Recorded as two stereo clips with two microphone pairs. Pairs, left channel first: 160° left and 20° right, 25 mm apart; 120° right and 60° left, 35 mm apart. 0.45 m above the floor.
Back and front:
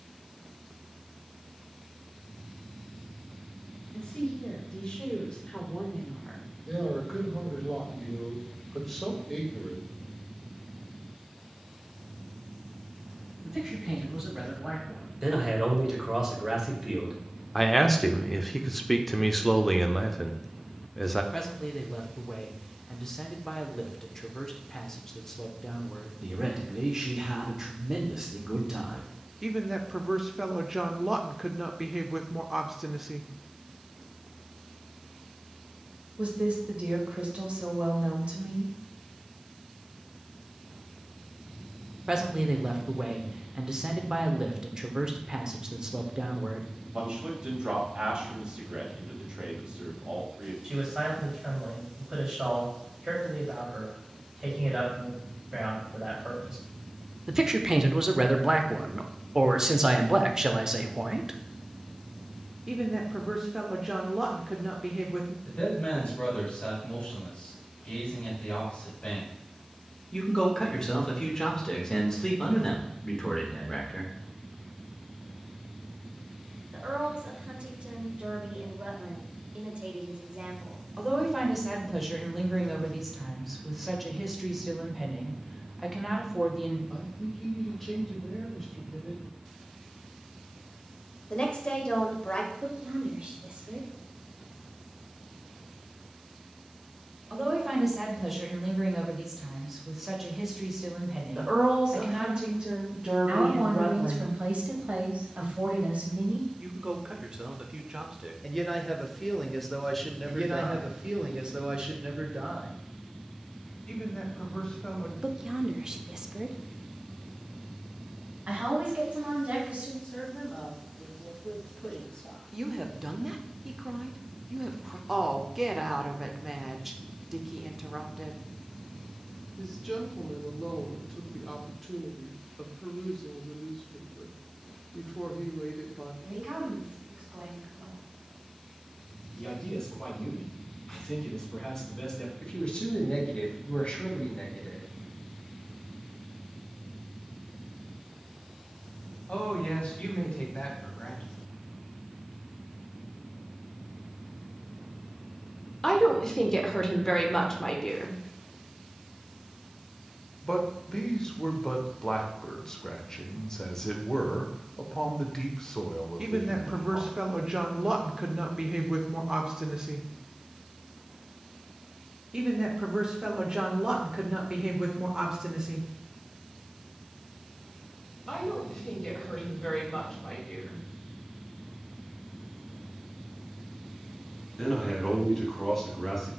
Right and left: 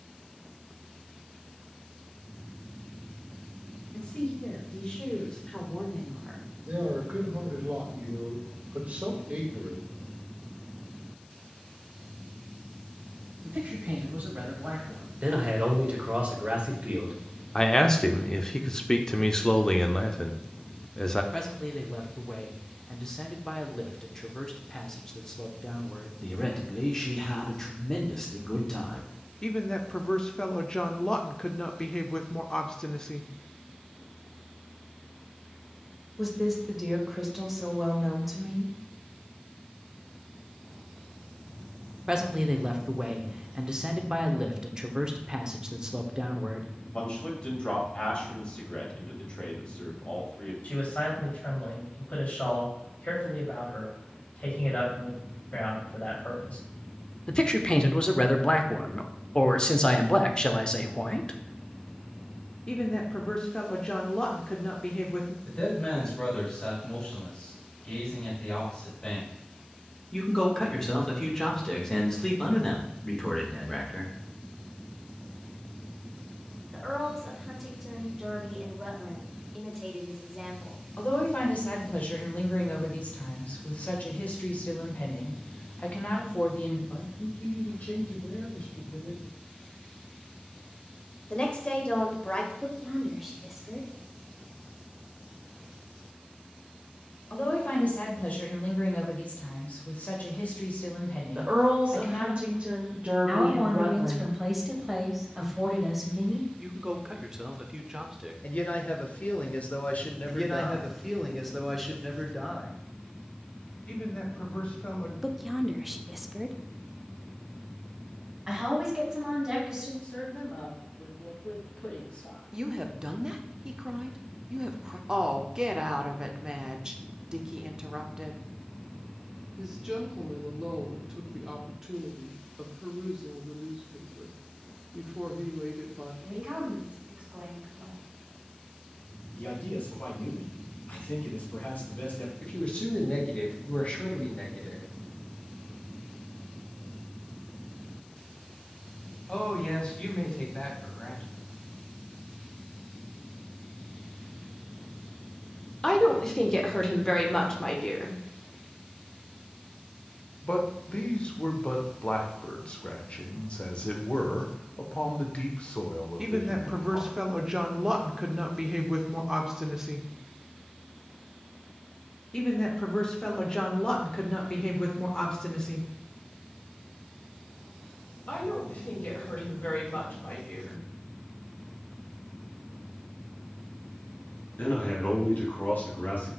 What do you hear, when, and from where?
3.9 s a woman speaking: 165° right, 2.5 m; by 6.5 s 155° left, 1.5 m
6.7 s a man speaking: 75° left, 2 m
13.4 s a man speaking: 45° left, 2.5 m
15.2 s a man speaking: 50° left, 1.9 m
17.6 s a man speaking: 150° right, 0.7 m
21.3 s a man speaking: 170° right, 1.2 m
26.2 s a man speaking: 75° right, 1.1 m
29.4 s a woman speaking: 100° right, 0.7 m
36.2 s a woman speaking: 25° right, 1.6 m
42.1 s a man speaking: 20° left, 1.0 m
46.9 s a man speaking: 65° right, 2.5 m
50.6 s a man speaking: 85° right, 3 m
57.3 s a man speaking: 85° right, 0.8 m
62.7 s a woman speaking: 105° right, 0.9 m
65.5 s a man speaking: straight behind, 2.5 m
70.1 s a man speaking: 175° right, 1.6 m
76.7 s a woman speaking: 30° right, 1.6 m
81.0 s a woman speaking: 110° right, 1.6 m
86.9 s a man speaking: 120° right, 2 m
91.3 s a woman speaking: 170° right, 1.5 m
92.6 s a woman speaking: 20° right, 1.2 m
97.3 s a woman speaking: 105° right, 1.8 m
101.3 s a woman speaking: 20° left, 1.4 m
103.3 s a woman speaking: 25° right, 1.7 m
106.6 s a man speaking: 5° left, 1.0 m
108.4 s a man speaking: 125° right, 1.0 m
110.3 s a man speaking: 35° right, 1.3 m
113.9 s a woman speaking: 155° right, 2.5 m
115.2 s a woman speaking: 15° right, 0.7 m
118.5 s a woman speaking: 15° right, 3 m
120.0 s a woman speaking: 155° right, 3 m
122.5 s a woman speaking: 45° left, 0.8 m
125.1 s a woman speaking: 60° left, 0.8 m
129.6 s a woman speaking: 105° left, 1.1 m
136.2 s a woman speaking: 5° left, 3.5 m
139.4 s a man speaking: 135° right, 3.5 m
142.4 s a man speaking: 170° right, 2.5 m
149.3 s a man speaking: straight behind, 2.5 m
155.8 s a woman speaking: 170° right, 1.3 m
160.4 s a man speaking: 155° right, 1.3 m
166.2 s a woman speaking: 10° left, 1.1 m
172.3 s a woman speaking: 70° right, 1.6 m
178.3 s a woman speaking: 130° right, 2.5 m
184.6 s a man speaking: 120° right, 2.5 m